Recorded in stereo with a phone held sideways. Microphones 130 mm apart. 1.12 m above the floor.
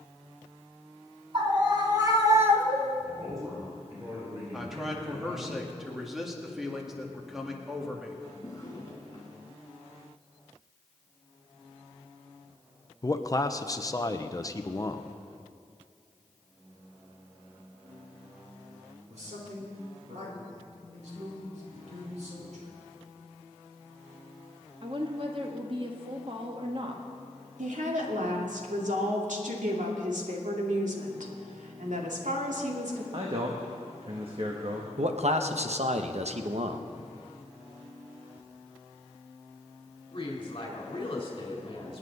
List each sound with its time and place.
1.3 s a scream: 40° right (ahead or behind), 2.5 m; by 3.1 s 20° left (ahead or behind), 0.7 m
3.0 s a man speaking: 30° right (ahead or behind), 6.5 m
4.5 s a man speaking: 5° right (ahead or behind), 2 m
8.4 s a drawer: 30° left (ahead or behind), 3 m
13.0 s a man speaking: 25° left (ahead or behind), 0.8 m
19.1 s a man speaking: 70° right (ahead or behind), 4.5 m
24.8 s a woman speaking: 45° right (ahead or behind), 1.6 m
27.6 s a woman speaking: 80° right, 2 m
33.1 s a man speaking: 50° right (ahead or behind), 1.2 m
35.0 s a man speaking: 60° right (ahead or behind), 1.0 m
40.1 s a woman speaking: 40° left (ahead or behind), 4.5 m